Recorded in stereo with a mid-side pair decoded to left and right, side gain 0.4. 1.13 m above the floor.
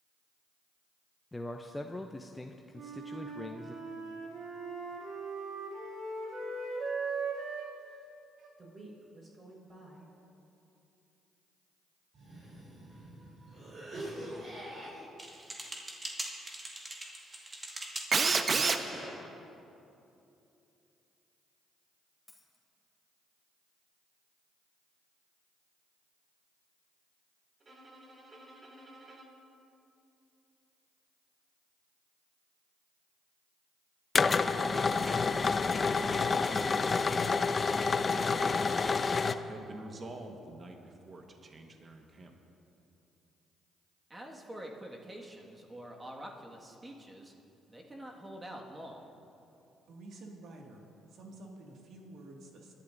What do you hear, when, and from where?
1.3 s a man speaking: 15° left, 0.6 m
2.8 s a flute: 65° right, 2.5 m
8.6 s a woman speaking: 35° right, 5 m
12.1 s a cough: 55° right, 4.5 m
15.2 s typing on a keyboard: 20° right, 2 m
18.1 s a drill: 40° right, 0.8 m
22.3 s a dropped coin: 25° left, 2.5 m
27.6 s a violin: 35° right, 2.5 m
34.1 s a drill: 35° left, 0.5 m
39.5 s a man speaking: 40° right, 1.4 m
44.1 s a man speaking: 20° right, 1.8 m
49.9 s a woman speaking: 70° right, 2 m